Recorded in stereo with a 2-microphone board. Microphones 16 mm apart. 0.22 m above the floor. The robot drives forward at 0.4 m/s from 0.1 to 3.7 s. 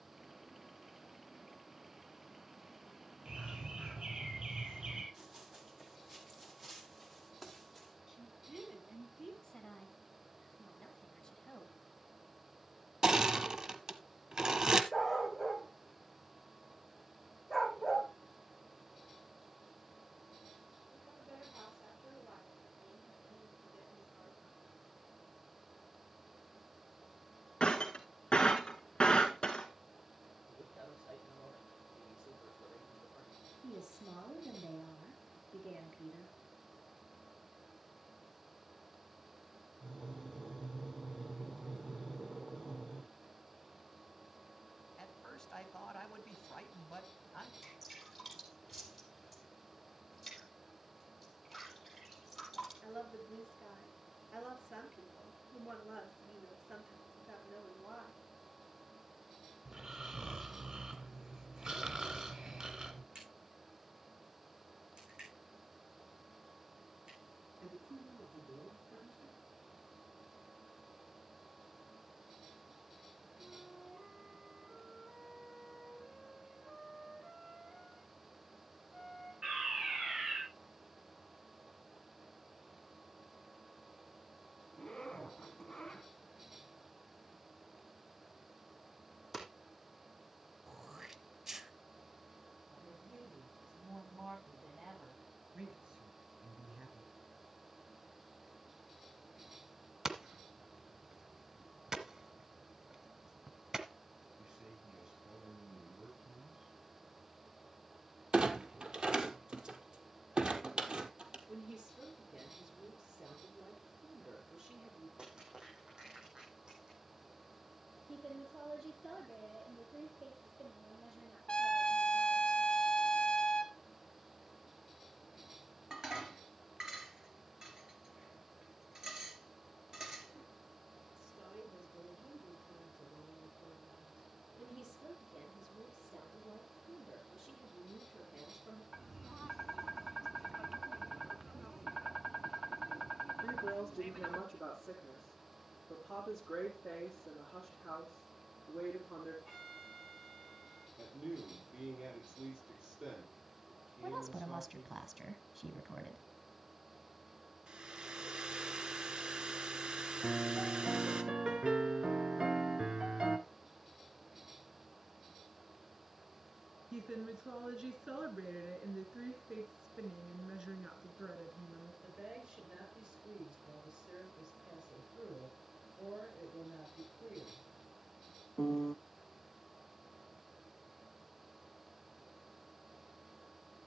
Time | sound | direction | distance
3.2 | a bird | 70° right (ahead or behind) | 5 m
5.1 | running footsteps | 40° right (ahead or behind) | 4 m
8.1 | a woman speaking | 40° right (ahead or behind) | 2.0 m
9.4 | a woman speaking | 20° left (ahead or behind) | 1.7 m
13.0 | crushing | 40° right (ahead or behind) | 0.9 m
14.9 | a dog barking | 20° right (ahead or behind) | 6.5 m
20.9 | a woman speaking | 75° right (ahead or behind) | 5.5 m
27.6 | breaking glass | 60° left (ahead or behind) | 1.9 m
30.5 | a man speaking | 80° right | 9 m
33.6 | a woman speaking | 45° right (ahead or behind) | 3 m
39.8 | breathing | 90° right | 2.5 m
45.0 | a man speaking | 20° left (ahead or behind) | 1.0 m
47.6 | dripping | 15° right (ahead or behind) | 6 m
52.8 | a woman speaking | 65° right (ahead or behind) | 3.5 m
59.6 | snoring | 55° right (ahead or behind) | 1.7 m
63.1 | a crack | 85° right | 9 m
67.6 | a man speaking | 50° right (ahead or behind) | 5 m
73.4 | a flute | 60° right (ahead or behind) | 4.5 m
79.4 | a fire alarm | 70° right (ahead or behind) | 7 m
84.7 | a zipper | 35° left (ahead or behind) | 2.0 m
89.3 | hammering | 20° right (ahead or behind) | 3 m
90.7 | throat clearing | 30° right (ahead or behind) | 0.7 m
92.7 | a woman speaking | 75° right (ahead or behind) | 7.5 m
95.5 | a man speaking | 60° right (ahead or behind) | 3.5 m
100.0 | hammering | 40° right (ahead or behind) | 1.3 m
104.4 | a man speaking | 65° right (ahead or behind) | 5 m
108.3 | a clunk | 85° right | 1.4 m
111.5 | a woman speaking | 65° right (ahead or behind) | 4.5 m
115.2 | crushing | 55° right (ahead or behind) | 8 m
118.1 | a woman speaking | 40° right (ahead or behind) | 7 m
121.5 | a trumpet | 55° left (ahead or behind) | 1.3 m
125.9 | dishes clattering | 45° right (ahead or behind) | 2.5 m
131.2 | a woman speaking | 75° right (ahead or behind) | 4.5 m
134.6 | a woman speaking | 50° right (ahead or behind) | 5.5 m
138.9 | tapping | 25° right (ahead or behind) | 0.8 m
143.4 | a woman speaking | 25° right (ahead or behind) | 6 m
149.4 | a violin | 45° right (ahead or behind) | 6 m
151.0 | a man speaking | 65° right (ahead or behind) | 6 m
154.0 | a woman speaking | 15° right (ahead or behind) | 1.2 m
157.7 | a hair dryer | 75° right (ahead or behind) | 0.9 m
160.2 | a piano | 65° right (ahead or behind) | 0.9 m
166.9 | a woman speaking | 50° right (ahead or behind) | 2.5 m
172.0 | a woman speaking | 70° right (ahead or behind) | 4.5 m
178.6 | a piano | 25° left (ahead or behind) | 0.5 m